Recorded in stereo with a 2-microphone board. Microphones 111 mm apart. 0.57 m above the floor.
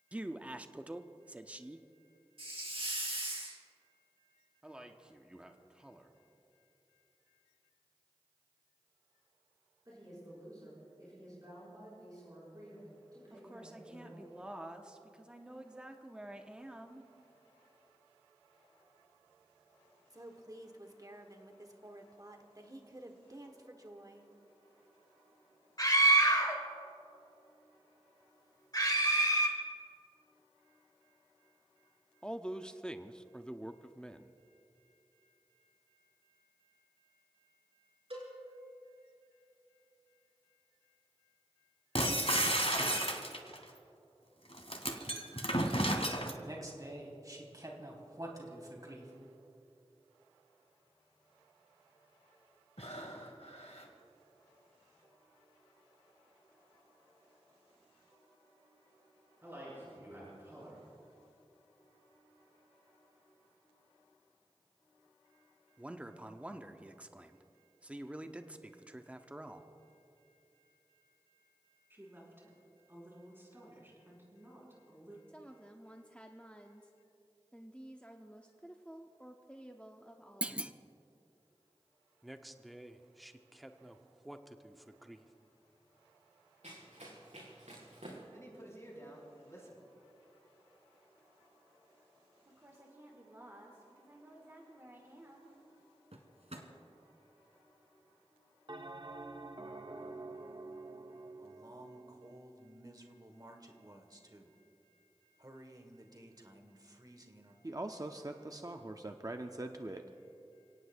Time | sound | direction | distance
0.1 | a man speaking | 10° right (ahead or behind) | 0.7 m
2.4 | a hiss | 55° right (ahead or behind) | 1.8 m
4.6 | a man speaking | 10° right (ahead or behind) | 1.1 m
9.8 | a woman speaking | 35° right (ahead or behind) | 6 m
13.3 | a woman speaking | 10° right (ahead or behind) | 1.1 m
20.1 | a woman speaking | 35° right (ahead or behind) | 1.4 m
25.8 | a scream | 35° left (ahead or behind) | 1.8 m
32.2 | a man speaking | 10° left (ahead or behind) | 0.7 m
38.1 | a cowbell | 60° right (ahead or behind) | 7 m
42.0 | breaking glass | 60° left (ahead or behind) | 1.4 m
46.4 | a man speaking | 35° right (ahead or behind) | 3 m
52.8 | breathing | 70° left (ahead or behind) | 2.0 m
59.4 | a man speaking | 25° right (ahead or behind) | 6.5 m
65.8 | a man speaking | 10° right (ahead or behind) | 0.8 m
71.9 | a woman speaking | 20° right (ahead or behind) | 5 m
75.3 | a woman speaking | 10° left (ahead or behind) | 0.7 m
80.4 | a clunk | 10° right (ahead or behind) | 0.5 m
82.2 | a man speaking | centre (ahead or behind) | 0.9 m
86.6 | running footsteps | 85° right | 4.5 m
88.3 | a man speaking | 25° left (ahead or behind) | 4.5 m
92.5 | a woman speaking | 25° right (ahead or behind) | 1.8 m
96.1 | a drawer | 75° right (ahead or behind) | 1.6 m
98.7 | a bell | 40° right (ahead or behind) | 0.7 m
101.4 | a man speaking | 35° right (ahead or behind) | 1.6 m
107.6 | a man speaking | 35° right (ahead or behind) | 0.6 m